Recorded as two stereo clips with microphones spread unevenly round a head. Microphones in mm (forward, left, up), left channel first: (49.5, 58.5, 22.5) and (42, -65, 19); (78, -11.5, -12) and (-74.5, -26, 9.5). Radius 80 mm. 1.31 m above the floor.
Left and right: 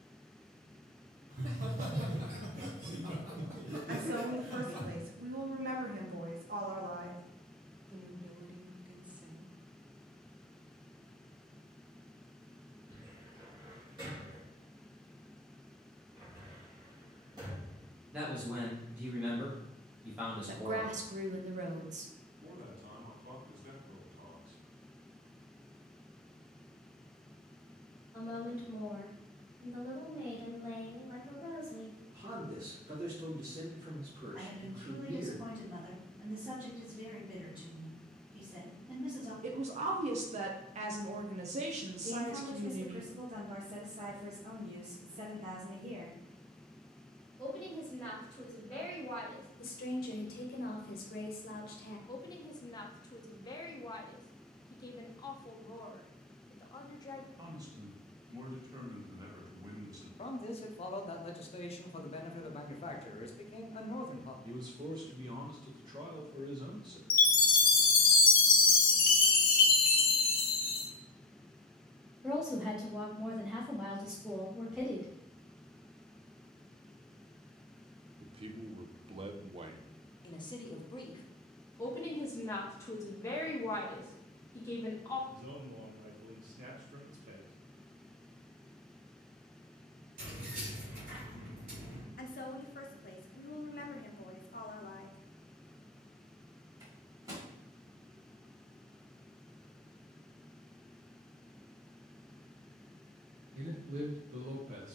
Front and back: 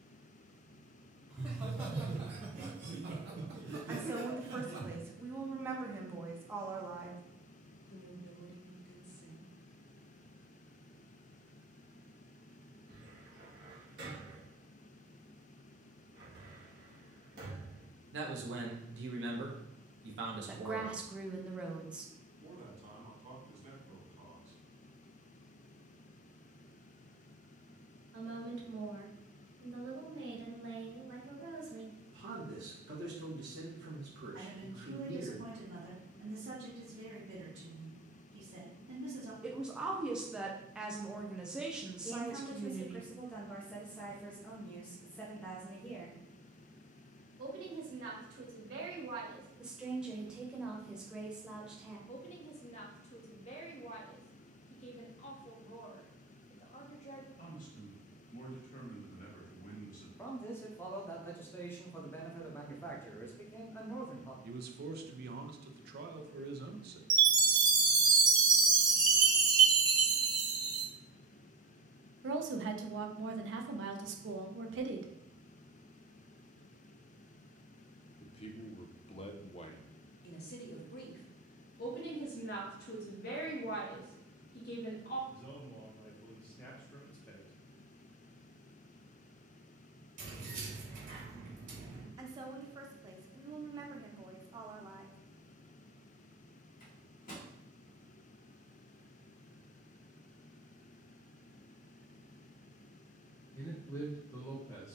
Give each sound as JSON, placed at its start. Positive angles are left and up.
{"t": 1.3, "sound": "laughter", "azimuth_deg": -85, "distance_m": 1.2}
{"t": 3.9, "sound": "a woman speaking", "azimuth_deg": -100, "distance_m": 1.0}
{"t": 7.9, "sound": "a woman speaking", "azimuth_deg": -15, "distance_m": 1.0}
{"t": 12.9, "sound": "a cupboard door", "azimuth_deg": -155, "distance_m": 1.5}
{"t": 18.1, "sound": "a man speaking", "azimuth_deg": -175, "distance_m": 0.9}
{"t": 20.5, "sound": "a woman speaking", "azimuth_deg": -90, "distance_m": 0.8}
{"t": 22.4, "sound": "a man speaking", "azimuth_deg": -125, "distance_m": 1.9}
{"t": 28.1, "sound": "a woman speaking", "azimuth_deg": -175, "distance_m": 1.8}
{"t": 32.1, "sound": "a man speaking", "azimuth_deg": -160, "distance_m": 1.4}
{"t": 34.3, "sound": "a woman speaking", "azimuth_deg": 180, "distance_m": 1.4}
{"t": 39.4, "sound": "a woman speaking", "azimuth_deg": -85, "distance_m": 0.5}
{"t": 42.0, "sound": "a woman speaking", "azimuth_deg": -70, "distance_m": 0.9}
{"t": 47.4, "sound": "a woman speaking", "azimuth_deg": 170, "distance_m": 1.9}
{"t": 49.6, "sound": "a woman speaking", "azimuth_deg": 100, "distance_m": 0.8}
{"t": 52.1, "sound": "a woman speaking", "azimuth_deg": 35, "distance_m": 0.7}
{"t": 57.4, "sound": "a man speaking", "azimuth_deg": -35, "distance_m": 1.3}
{"t": 60.2, "sound": "a man speaking", "azimuth_deg": 70, "distance_m": 0.7}
{"t": 64.4, "sound": "a man speaking", "azimuth_deg": -160, "distance_m": 0.6}
{"t": 67.1, "sound": "a chime", "azimuth_deg": 120, "distance_m": 0.6}
{"t": 72.2, "sound": "a woman speaking", "azimuth_deg": 180, "distance_m": 0.7}
{"t": 78.2, "sound": "a man speaking", "azimuth_deg": -50, "distance_m": 0.6}
{"t": 80.2, "sound": "a woman speaking", "azimuth_deg": 30, "distance_m": 1.0}
{"t": 81.8, "sound": "a woman speaking", "azimuth_deg": 20, "distance_m": 0.8}
{"t": 85.3, "sound": "a man speaking", "azimuth_deg": -75, "distance_m": 0.7}
{"t": 90.2, "sound": "keys jangling", "azimuth_deg": -140, "distance_m": 2.0}
{"t": 92.2, "sound": "a woman speaking", "azimuth_deg": 115, "distance_m": 0.6}
{"t": 96.8, "sound": "a microwave", "azimuth_deg": -30, "distance_m": 1.6}
{"t": 103.5, "sound": "a man speaking", "azimuth_deg": -65, "distance_m": 0.7}